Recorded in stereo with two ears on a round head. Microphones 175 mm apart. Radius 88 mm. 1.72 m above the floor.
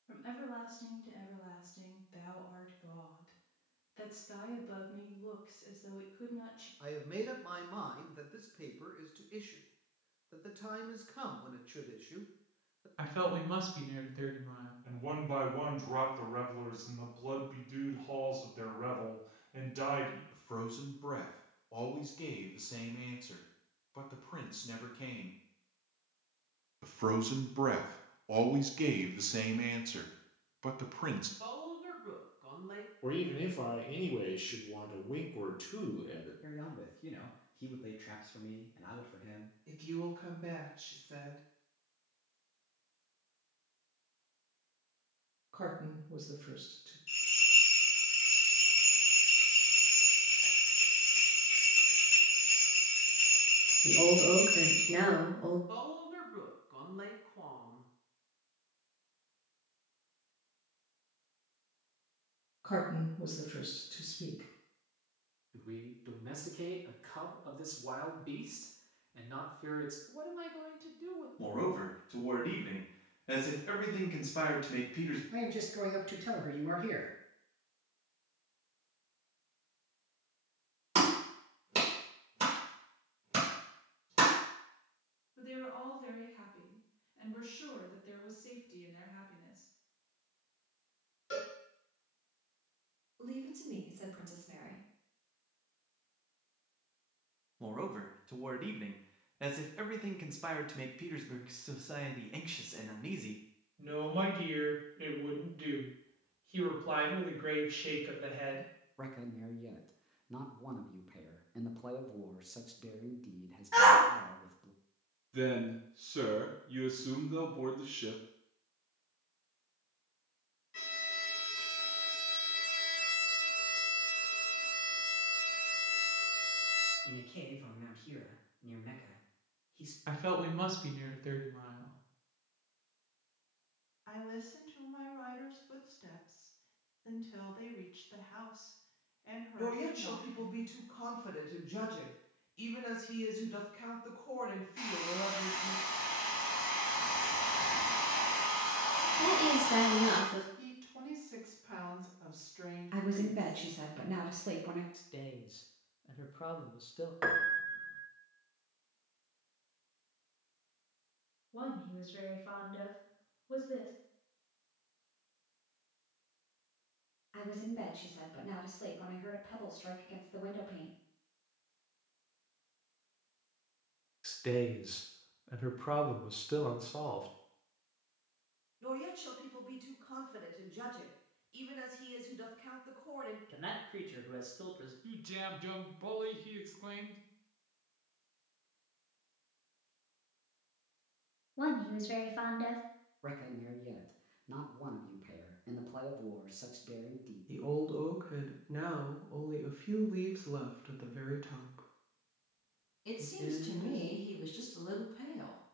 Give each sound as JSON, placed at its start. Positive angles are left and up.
{"t": 0.1, "sound": "a woman speaking", "side_deg": 55, "distance_m": 2.0}
{"t": 6.8, "sound": "a man speaking", "side_deg": -10, "distance_m": 0.8}
{"t": 13.0, "sound": "a woman speaking", "side_deg": -80, "distance_m": 1.1}
{"t": 14.8, "sound": "a man speaking", "side_deg": -40, "distance_m": 1.8}
{"t": 20.3, "sound": "a man speaking", "side_deg": 25, "distance_m": 0.9}
{"t": 26.8, "sound": "a man speaking", "side_deg": -45, "distance_m": 0.6}
{"t": 31.4, "sound": "a woman speaking", "side_deg": -40, "distance_m": 1.0}
{"t": 33.0, "sound": "a man speaking", "side_deg": 25, "distance_m": 0.8}
{"t": 36.4, "sound": "a man speaking", "side_deg": 45, "distance_m": 0.6}
{"t": 39.7, "sound": "a woman speaking", "side_deg": -50, "distance_m": 1.2}
{"t": 45.5, "sound": "a woman speaking", "side_deg": -45, "distance_m": 0.7}
{"t": 47.1, "sound": "a bell", "side_deg": 85, "distance_m": 2.5}
{"t": 53.8, "sound": "a woman speaking", "side_deg": -5, "distance_m": 1.0}
{"t": 55.7, "sound": "a woman speaking", "side_deg": -60, "distance_m": 1.1}
{"t": 62.6, "sound": "a woman speaking", "side_deg": 45, "distance_m": 1.9}
{"t": 65.5, "sound": "a man speaking", "side_deg": -70, "distance_m": 2.0}
{"t": 70.1, "sound": "a woman speaking", "side_deg": -15, "distance_m": 1.1}
{"t": 71.4, "sound": "a man speaking", "side_deg": 55, "distance_m": 2.0}
{"t": 75.3, "sound": "a man speaking", "side_deg": -35, "distance_m": 2.5}
{"t": 81.0, "sound": "a clap", "side_deg": -35, "distance_m": 1.8}
{"t": 85.4, "sound": "a woman speaking", "side_deg": 65, "distance_m": 2.5}
{"t": 91.3, "sound": "a cowbell", "side_deg": 60, "distance_m": 2.0}
{"t": 93.2, "sound": "a woman speaking", "side_deg": -35, "distance_m": 1.8}
{"t": 97.6, "sound": "a man speaking", "side_deg": -5, "distance_m": 0.8}
{"t": 103.8, "sound": "a woman speaking", "side_deg": -45, "distance_m": 2.5}
{"t": 109.0, "sound": "a man speaking", "side_deg": 0, "distance_m": 0.7}
{"t": 113.7, "sound": "a shout", "side_deg": -15, "distance_m": 1.3}
{"t": 115.3, "sound": "a man speaking", "side_deg": -70, "distance_m": 1.7}
{"t": 120.7, "sound": "a violin", "side_deg": 65, "distance_m": 1.6}
{"t": 127.0, "sound": "a man speaking", "side_deg": 75, "distance_m": 3.0}
{"t": 130.1, "sound": "a woman speaking", "side_deg": -45, "distance_m": 0.9}
{"t": 134.1, "sound": "a woman speaking", "side_deg": 70, "distance_m": 1.3}
{"t": 139.6, "sound": "a woman speaking", "side_deg": 35, "distance_m": 1.5}
{"t": 144.8, "sound": "a hair dryer", "side_deg": 45, "distance_m": 1.5}
{"t": 149.2, "sound": "a woman speaking", "side_deg": 45, "distance_m": 2.5}
{"t": 150.6, "sound": "a woman speaking", "side_deg": -60, "distance_m": 1.6}
{"t": 152.9, "sound": "a woman speaking", "side_deg": -40, "distance_m": 0.7}
{"t": 154.9, "sound": "a man speaking", "side_deg": 30, "distance_m": 0.6}
{"t": 157.2, "sound": "a piano", "side_deg": -5, "distance_m": 0.6}
{"t": 161.5, "sound": "a woman speaking", "side_deg": 55, "distance_m": 2.5}
{"t": 167.3, "sound": "a woman speaking", "side_deg": 75, "distance_m": 1.8}
{"t": 174.2, "sound": "a man speaking", "side_deg": 5, "distance_m": 0.7}
{"t": 178.8, "sound": "a woman speaking", "side_deg": -60, "distance_m": 2.0}
{"t": 183.5, "sound": "a man speaking", "side_deg": -65, "distance_m": 1.7}
{"t": 185.0, "sound": "a man speaking", "side_deg": -70, "distance_m": 0.8}
{"t": 191.6, "sound": "a woman speaking", "side_deg": 50, "distance_m": 1.0}
{"t": 193.2, "sound": "a man speaking", "side_deg": -40, "distance_m": 1.0}
{"t": 197.5, "sound": "a woman speaking", "side_deg": -10, "distance_m": 0.9}
{"t": 203.1, "sound": "a woman speaking", "side_deg": 85, "distance_m": 2.0}